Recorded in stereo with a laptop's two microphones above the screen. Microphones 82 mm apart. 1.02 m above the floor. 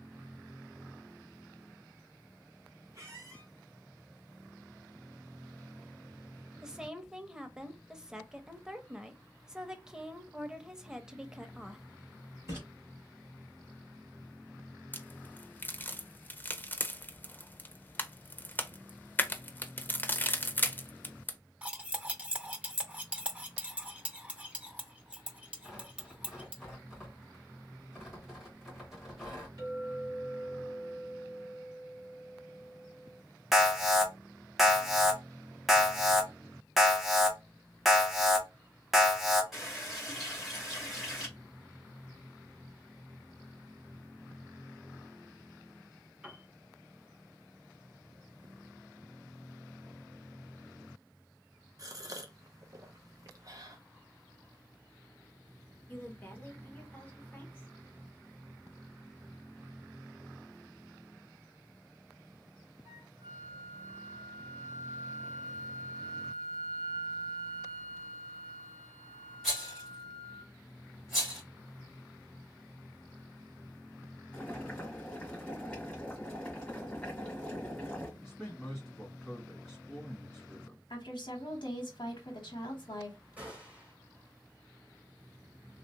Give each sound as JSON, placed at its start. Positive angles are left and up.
{"t": 2.9, "sound": "a squeak", "side_deg": -40, "distance_m": 1.8}
{"t": 6.6, "sound": "a woman speaking", "side_deg": -10, "distance_m": 0.8}
{"t": 12.5, "sound": "a splash", "side_deg": -40, "distance_m": 1.5}
{"t": 14.9, "sound": "a crack", "side_deg": 25, "distance_m": 0.6}
{"t": 21.6, "sound": "cutlery clinking", "side_deg": -15, "distance_m": 0.7}
{"t": 25.6, "sound": "tearing paper", "side_deg": -5, "distance_m": 1.6}
{"t": 29.6, "sound": "a clink", "side_deg": -55, "distance_m": 1.7}
{"t": 33.5, "sound": "an alarm", "side_deg": -5, "distance_m": 0.6}
{"t": 39.5, "sound": "a running tap", "side_deg": 0, "distance_m": 1.7}
{"t": 46.2, "sound": "a piano", "side_deg": -15, "distance_m": 0.8}
{"t": 51.8, "sound": "a gasp", "side_deg": -45, "distance_m": 0.6}
{"t": 55.9, "sound": "a woman speaking", "side_deg": 20, "distance_m": 1.1}
{"t": 62.9, "sound": "a flute", "side_deg": -50, "distance_m": 2.0}
{"t": 69.4, "sound": "a rattle", "side_deg": 0, "distance_m": 2.0}
{"t": 74.3, "sound": "boiling", "side_deg": 15, "distance_m": 1.7}
{"t": 78.2, "sound": "a man speaking", "side_deg": 10, "distance_m": 1.8}
{"t": 80.9, "sound": "a woman speaking", "side_deg": 75, "distance_m": 1.1}
{"t": 83.4, "sound": "a gunshot", "side_deg": -15, "distance_m": 1.8}